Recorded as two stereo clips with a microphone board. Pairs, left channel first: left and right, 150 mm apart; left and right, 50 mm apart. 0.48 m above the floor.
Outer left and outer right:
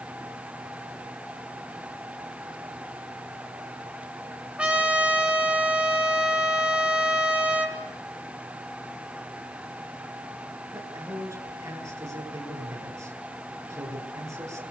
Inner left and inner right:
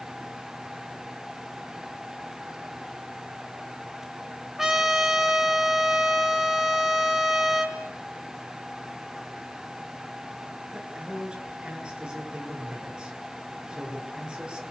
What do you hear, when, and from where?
4.6 s a trumpet: 10° right (ahead or behind), 5 m
10.7 s a man speaking: 20° right (ahead or behind), 7.5 m